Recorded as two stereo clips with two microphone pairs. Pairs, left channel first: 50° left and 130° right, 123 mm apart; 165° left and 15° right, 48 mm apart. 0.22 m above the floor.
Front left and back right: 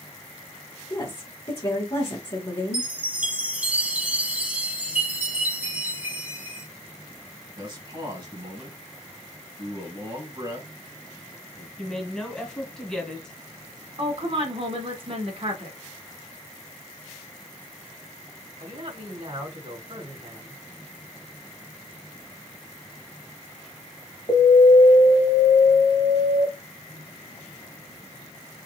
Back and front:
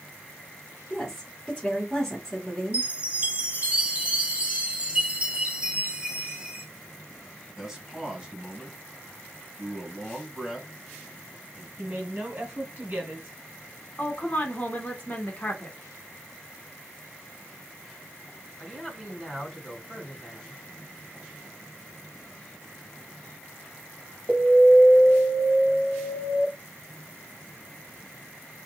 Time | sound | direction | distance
0.9 | a woman speaking | 85° left | 1.9 m
2.7 | a chime | 60° right | 1.1 m
7.6 | a man speaking | 95° right | 2.5 m
11.8 | a woman speaking | 30° right | 1.8 m
14.0 | a woman speaking | 150° right | 1.6 m
18.6 | a man speaking | 110° right | 3 m
24.3 | an alarm | 60° left | 1.4 m